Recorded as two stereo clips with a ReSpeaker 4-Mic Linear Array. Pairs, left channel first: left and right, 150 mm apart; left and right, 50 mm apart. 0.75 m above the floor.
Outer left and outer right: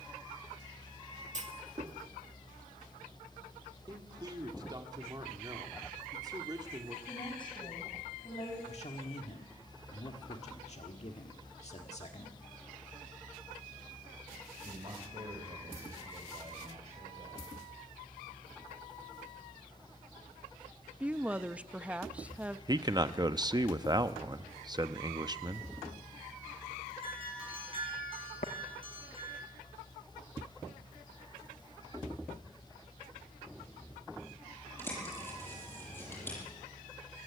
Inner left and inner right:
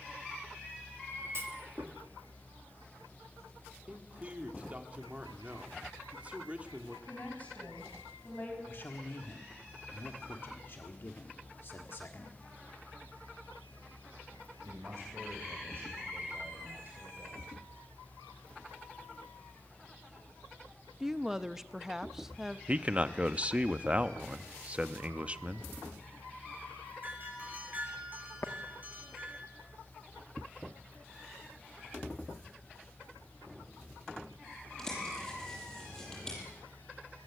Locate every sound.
1.3 s a clunk: 50° right (ahead or behind), 1.6 m
3.9 s a man speaking: 30° right (ahead or behind), 1.8 m
7.1 s a woman speaking: 35° left (ahead or behind), 5 m
8.7 s a man speaking: 45° left (ahead or behind), 1.7 m
14.7 s a man speaking: 50° right (ahead or behind), 3.5 m
21.0 s a woman speaking: 10° right (ahead or behind), 0.6 m
22.7 s a man speaking: 25° right (ahead or behind), 0.6 m
27.0 s a doorbell: 35° right (ahead or behind), 7 m
28.4 s tapping: 65° left (ahead or behind), 1.0 m
34.8 s a bird: 15° left (ahead or behind), 8 m